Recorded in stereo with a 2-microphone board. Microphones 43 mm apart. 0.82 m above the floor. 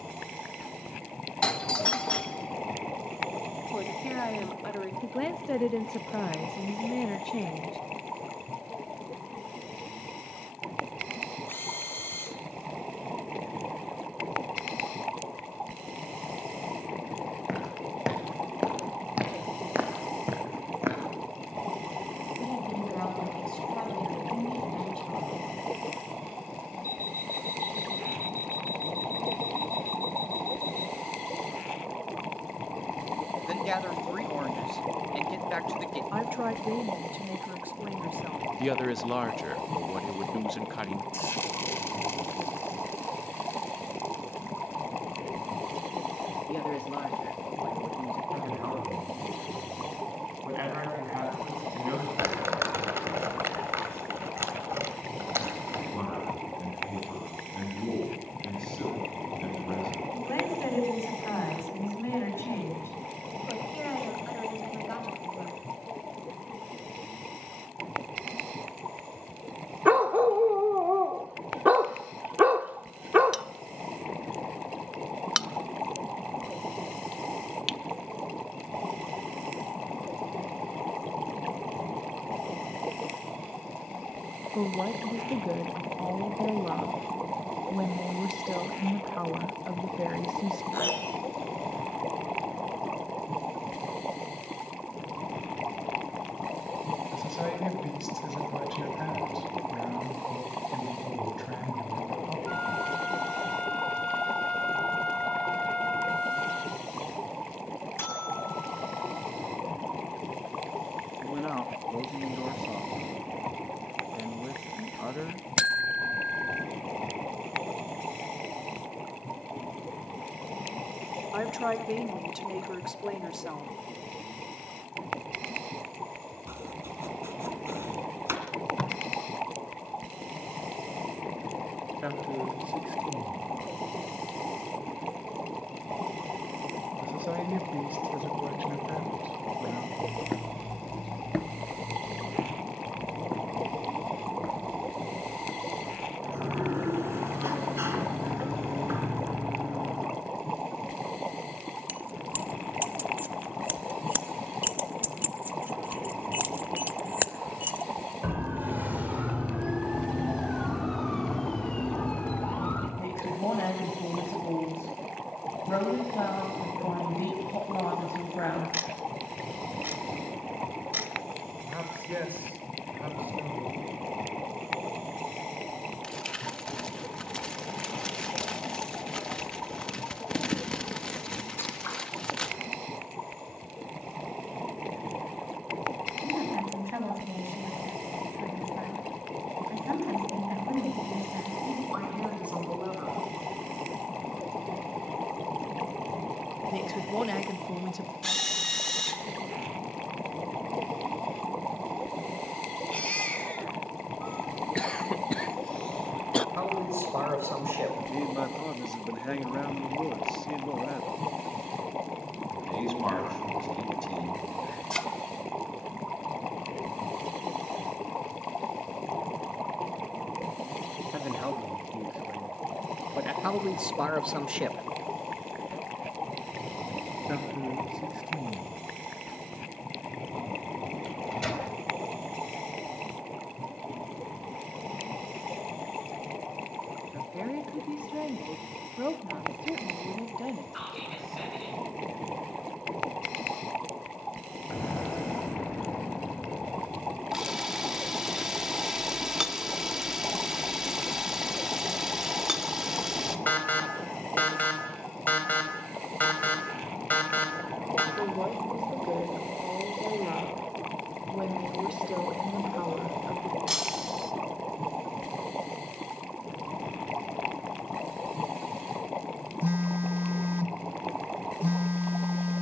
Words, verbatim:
For the fear I am uttering. He glanced at it in surprise, and his manner changed. Gather three oranges and get back to the gate. I've tried vainly to make her explain herself. The other is larger, the one who would lose in cutting. The other is larger, the one who would lose in cutting. Whatever you have to know. Iron and paper and wool and silk and resin. He glanced at it in surprise, and his manner changed. For what was the good of all their love when they were still in the power of the fairy Susie? The Society of Beasts is a collection of animals, round, hooked, cubicule, triangular, or oval. He went out, closing the door softly. And with an utter I've tried vainly to make her explain herself. Chapter sixteen. The Society of Beasts is a collection of patterns, round. Mix with one egg and form into balls. Roll in flour and fry in deep hot lard until brown. Perhaps yes, perhaps no. You have had some trouble today, she returned, with a thrilling smile. I sometimes think that women can understand even. My hand is on the lever. Mix with one egg and form into. Probably the spar of some ship. Me and my partners have been hanging around in the woods, seeing what would happen. The day's march was eighteen minutes. Heaven help me, he exclaimed. But probably the spar of some ship. Chapter sixteen. If a fairy could be strangled, Grognon certainly would have done it. For what was the good of all their love when they were still in the power of the...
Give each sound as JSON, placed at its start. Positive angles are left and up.
{"t": 1.4, "sound": "a doorbell", "side_deg": 20, "distance_m": 1.3}
{"t": 3.7, "sound": "a woman speaking", "side_deg": 35, "distance_m": 1.5}
{"t": 5.0, "sound": "a woman speaking", "side_deg": 15, "distance_m": 0.5}
{"t": 11.5, "sound": "a drill", "side_deg": 55, "distance_m": 4.0}
{"t": 17.5, "sound": "footsteps", "side_deg": -5, "distance_m": 3.0}
{"t": 22.4, "sound": "a woman speaking", "side_deg": 20, "distance_m": 6.0}
{"t": 26.8, "sound": "an alarm clock", "side_deg": -55, "distance_m": 1.0}
{"t": 33.5, "sound": "a man speaking", "side_deg": 10, "distance_m": 0.8}
{"t": 36.1, "sound": "a woman speaking", "side_deg": -45, "distance_m": 1.0}
{"t": 38.6, "sound": "a man speaking", "side_deg": 5, "distance_m": 0.6}
{"t": 41.1, "sound": "frying", "side_deg": 75, "distance_m": 2.5}
{"t": 46.5, "sound": "a man speaking", "side_deg": 50, "distance_m": 1.3}
{"t": 48.3, "sound": "a man speaking", "side_deg": -75, "distance_m": 7.5}
{"t": 52.2, "sound": "crumpling", "side_deg": -90, "distance_m": 2.5}
{"t": 55.9, "sound": "a man speaking", "side_deg": 15, "distance_m": 8.5}
{"t": 60.1, "sound": "a woman speaking", "side_deg": 80, "distance_m": 7.5}
{"t": 63.5, "sound": "a woman speaking", "side_deg": 20, "distance_m": 4.5}
{"t": 69.8, "sound": "a dog barking", "side_deg": -40, "distance_m": 0.7}
{"t": 73.3, "sound": "a bell", "side_deg": -10, "distance_m": 0.5}
{"t": 84.5, "sound": "a woman speaking", "side_deg": -15, "distance_m": 0.8}
{"t": 90.7, "sound": "a piano", "side_deg": 60, "distance_m": 2.0}
{"t": 97.1, "sound": "a man speaking", "side_deg": -10, "distance_m": 6.0}
{"t": 102.5, "sound": "a flute", "side_deg": 30, "distance_m": 1.2}
{"t": 108.0, "sound": "a buzzer", "side_deg": 65, "distance_m": 6.5}
{"t": 111.2, "sound": "a man speaking", "side_deg": -15, "distance_m": 0.8}
{"t": 115.6, "sound": "a buzzer", "side_deg": -30, "distance_m": 0.8}
{"t": 121.3, "sound": "a woman speaking", "side_deg": -15, "distance_m": 1.5}
{"t": 126.5, "sound": "chopping", "side_deg": -80, "distance_m": 2.5}
{"t": 128.5, "sound": "tape being pulled", "side_deg": 20, "distance_m": 1.0}
{"t": 132.0, "sound": "a man speaking", "side_deg": -35, "distance_m": 1.8}
{"t": 137.0, "sound": "a man speaking", "side_deg": -40, "distance_m": 1.1}
{"t": 140.0, "sound": "footsteps", "side_deg": -10, "distance_m": 0.9}
{"t": 146.2, "sound": "a sliding door", "side_deg": -80, "distance_m": 4.0}
{"t": 151.9, "sound": "keys jangling", "side_deg": -50, "distance_m": 0.7}
{"t": 158.2, "sound": "a siren", "side_deg": -55, "distance_m": 5.0}
{"t": 163.0, "sound": "a woman speaking", "side_deg": 85, "distance_m": 4.5}
{"t": 168.7, "sound": "ticking", "side_deg": -55, "distance_m": 1.9}
{"t": 171.6, "sound": "a man speaking", "side_deg": -50, "distance_m": 4.0}
{"t": 176.0, "sound": "crumpling", "side_deg": 20, "distance_m": 1.5}
{"t": 181.6, "sound": "scissors", "side_deg": 55, "distance_m": 5.5}
{"t": 186.2, "sound": "a woman speaking", "side_deg": -70, "distance_m": 5.0}
{"t": 191.9, "sound": "a woman speaking", "side_deg": -30, "distance_m": 6.5}
{"t": 196.7, "sound": "a woman speaking", "side_deg": 0, "distance_m": 0.9}
{"t": 198.2, "sound": "a drill", "side_deg": 15, "distance_m": 2.5}
{"t": 202.9, "sound": "a baby crying", "side_deg": 30, "distance_m": 3.5}
{"t": 204.8, "sound": "a cough", "side_deg": 25, "distance_m": 0.6}
{"t": 206.6, "sound": "a man speaking", "side_deg": -75, "distance_m": 4.5}
{"t": 208.1, "sound": "a man speaking", "side_deg": 15, "distance_m": 1.2}
{"t": 212.5, "sound": "a man speaking", "side_deg": 15, "distance_m": 5.5}
{"t": 214.9, "sound": "a thud", "side_deg": 20, "distance_m": 1.5}
{"t": 221.1, "sound": "a man speaking", "side_deg": -30, "distance_m": 1.1}
{"t": 223.4, "sound": "a man speaking", "side_deg": -25, "distance_m": 0.9}
{"t": 227.3, "sound": "a man speaking", "side_deg": -20, "distance_m": 1.4}
{"t": 231.1, "sound": "a microwave", "side_deg": 10, "distance_m": 4.5}
{"t": 237.0, "sound": "a woman speaking", "side_deg": -35, "distance_m": 1.5}
{"t": 240.7, "sound": "whispering", "side_deg": -5, "distance_m": 8.5}
{"t": 244.7, "sound": "an explosion", "side_deg": 60, "distance_m": 4.0}
{"t": 247.3, "sound": "a camera shutter", "side_deg": -15, "distance_m": 2.0}
{"t": 253.5, "sound": "an alarm", "side_deg": 40, "distance_m": 4.0}
{"t": 258.2, "sound": "a woman speaking", "side_deg": -25, "distance_m": 3.0}
{"t": 263.7, "sound": "breaking glass", "side_deg": -15, "distance_m": 2.0}
{"t": 269.6, "sound": "a phone buzzing", "side_deg": -55, "distance_m": 1.0}